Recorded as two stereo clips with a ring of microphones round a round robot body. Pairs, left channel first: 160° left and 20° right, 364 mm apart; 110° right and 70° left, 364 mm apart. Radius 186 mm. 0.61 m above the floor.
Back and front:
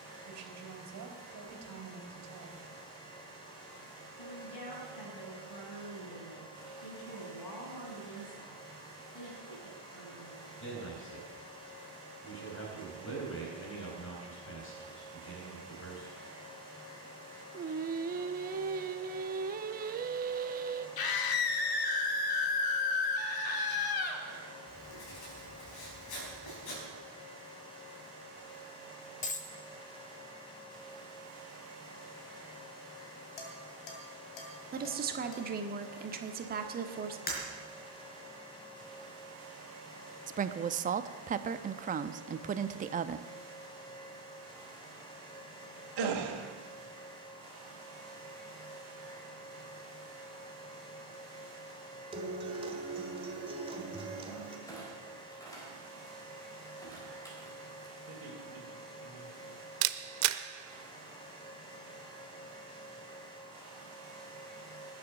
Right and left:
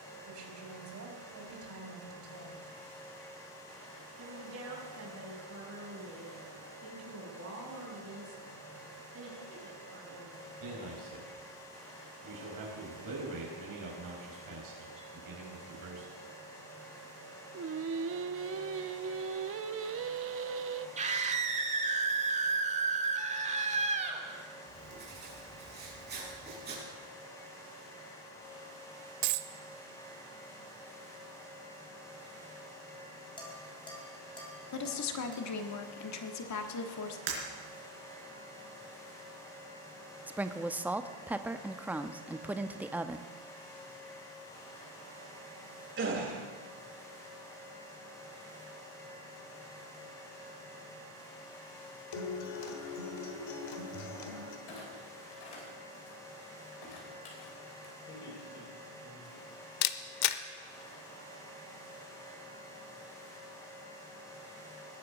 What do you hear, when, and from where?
0.2 s a woman speaking: 25° left, 3.5 m
4.2 s a woman speaking: 120° left, 5.5 m
10.6 s a man speaking: 100° left, 4.5 m
17.5 s singing: 35° left, 0.7 m
21.0 s a scream: 140° left, 1.6 m
24.6 s writing: 130° left, 5 m
29.2 s a dropped coin: 85° left, 0.7 m
33.4 s dishes clattering: 170° left, 2.5 m
34.7 s a woman speaking: 85° right, 1.4 m
37.3 s breaking glass: 90° left, 4 m
40.3 s a woman speaking: 10° right, 0.5 m
46.0 s a gasp: 10° left, 2.5 m
52.1 s a guitar: 100° right, 1.6 m
54.7 s a clunk: 120° right, 3.5 m
58.1 s laughter: 45° right, 2.5 m
59.8 s a camera shutter: 75° right, 0.7 m